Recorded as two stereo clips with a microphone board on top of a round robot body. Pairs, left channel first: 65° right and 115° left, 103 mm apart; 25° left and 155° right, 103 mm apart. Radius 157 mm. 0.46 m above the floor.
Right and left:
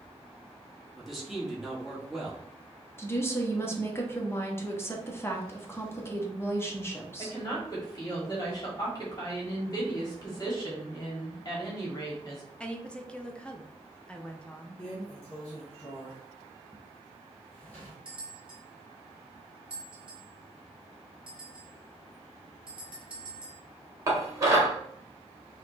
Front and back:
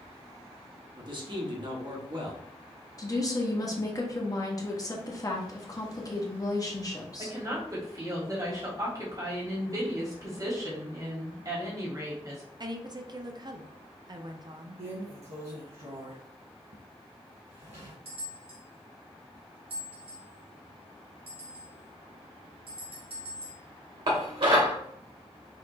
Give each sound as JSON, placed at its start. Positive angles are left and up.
{"t": 1.0, "sound": "a man speaking", "azimuth_deg": -160, "distance_m": 1.7}
{"t": 3.0, "sound": "a woman speaking", "azimuth_deg": -10, "distance_m": 1.2}
{"t": 7.2, "sound": "a woman speaking", "azimuth_deg": -120, "distance_m": 1.7}
{"t": 12.6, "sound": "a woman speaking", "azimuth_deg": -145, "distance_m": 0.8}
{"t": 14.8, "sound": "a drawer", "azimuth_deg": -145, "distance_m": 2.5}
{"t": 18.1, "sound": "a bell", "azimuth_deg": -170, "distance_m": 2.0}
{"t": 24.1, "sound": "dishes clattering", "azimuth_deg": 170, "distance_m": 1.7}